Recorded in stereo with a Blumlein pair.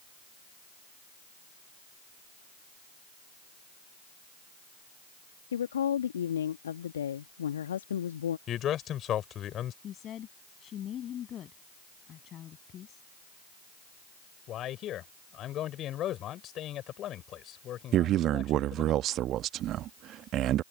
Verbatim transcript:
He recalled the evening of the day when her husband was born. He addressed himself to the uns- He said, "She made him good, our child of peace." Why here? I'm going to be in Rosemont, staying at the Fleming place, working... Here he learned whatever else there was to know, and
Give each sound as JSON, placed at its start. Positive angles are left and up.
{"t": 5.5, "sound": "a woman speaking", "azimuth_deg": 65}
{"t": 8.5, "sound": "a man speaking", "azimuth_deg": 30}
{"t": 9.8, "sound": "a woman speaking", "azimuth_deg": 30}
{"t": 14.5, "sound": "a man speaking", "azimuth_deg": 30}
{"t": 17.9, "sound": "a man speaking", "azimuth_deg": -35}